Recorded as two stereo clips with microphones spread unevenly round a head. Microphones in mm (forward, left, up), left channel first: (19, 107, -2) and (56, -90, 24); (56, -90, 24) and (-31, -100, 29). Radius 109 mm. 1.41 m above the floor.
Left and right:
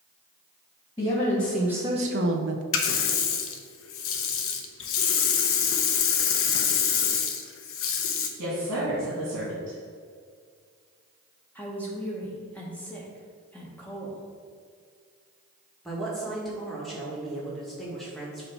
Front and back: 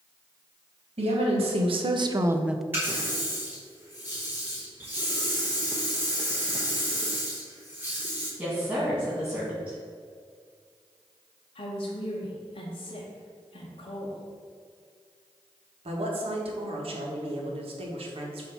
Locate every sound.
1.0 s a woman speaking: 175° left, 1.5 m; by 2.6 s 85° right, 0.8 m
2.7 s a running tap: 115° left, 0.7 m
8.4 s a woman speaking: 105° right, 2.5 m
11.6 s a woman speaking: 15° left, 1.1 m
15.8 s a woman speaking: 170° right, 1.4 m